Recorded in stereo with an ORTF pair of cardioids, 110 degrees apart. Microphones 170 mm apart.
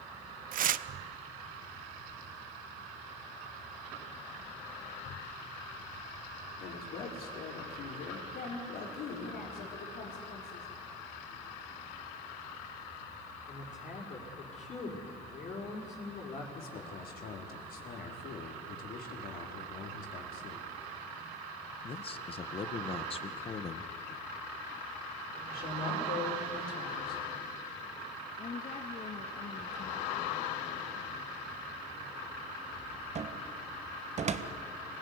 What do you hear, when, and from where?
0.5 s tearing paper: 55° right, 0.7 m
6.6 s a man speaking: 65° left, 4.5 m
8.3 s a woman speaking: 70° left, 4.5 m
13.5 s a man speaking: 45° left, 5.5 m
16.6 s a man speaking: 60° left, 4 m
21.8 s a man speaking: 35° left, 1.6 m
25.5 s a woman speaking: 65° left, 5.5 m
28.4 s a woman speaking: 40° left, 2.0 m
33.1 s a cupboard door: 40° right, 1.5 m